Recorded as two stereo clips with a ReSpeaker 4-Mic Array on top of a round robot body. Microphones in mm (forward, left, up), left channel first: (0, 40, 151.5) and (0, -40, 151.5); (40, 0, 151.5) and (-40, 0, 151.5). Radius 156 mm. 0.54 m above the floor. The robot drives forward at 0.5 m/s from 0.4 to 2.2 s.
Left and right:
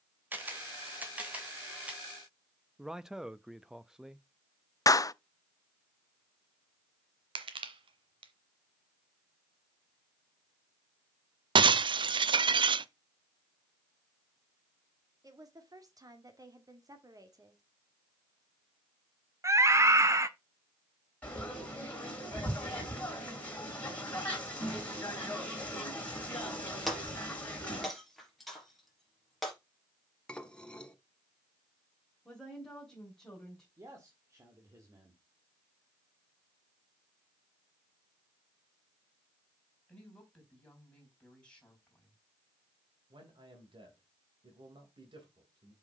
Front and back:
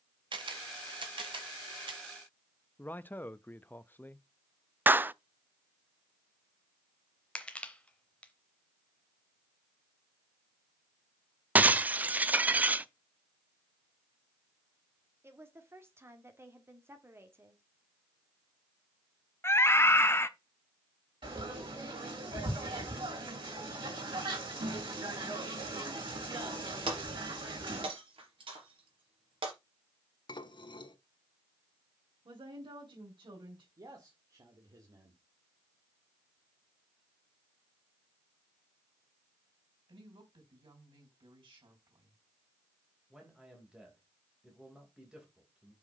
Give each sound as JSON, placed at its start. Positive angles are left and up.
{"t": 0.3, "sound": "a camera shutter", "azimuth_deg": -160, "distance_m": 1.4}
{"t": 2.8, "sound": "a man speaking", "azimuth_deg": -15, "distance_m": 0.7}
{"t": 4.9, "sound": "a clap", "azimuth_deg": 120, "distance_m": 0.6}
{"t": 7.3, "sound": "crushing", "azimuth_deg": -75, "distance_m": 0.5}
{"t": 11.6, "sound": "breaking glass", "azimuth_deg": -110, "distance_m": 0.5}
{"t": 15.2, "sound": "a woman speaking", "azimuth_deg": -125, "distance_m": 2.5}
{"t": 19.4, "sound": "a scream", "azimuth_deg": -50, "distance_m": 1.0}
{"t": 21.2, "sound": "frying", "azimuth_deg": 165, "distance_m": 4.5}
{"t": 26.9, "sound": "breaking glass", "azimuth_deg": 180, "distance_m": 3.0}
{"t": 30.3, "sound": "dishes clattering", "azimuth_deg": 10, "distance_m": 1.1}
{"t": 32.2, "sound": "a woman speaking", "azimuth_deg": 175, "distance_m": 3.5}
{"t": 33.8, "sound": "a man speaking", "azimuth_deg": -140, "distance_m": 2.5}
{"t": 39.9, "sound": "a woman speaking", "azimuth_deg": 165, "distance_m": 4.5}
{"t": 43.1, "sound": "a man speaking", "azimuth_deg": -100, "distance_m": 3.5}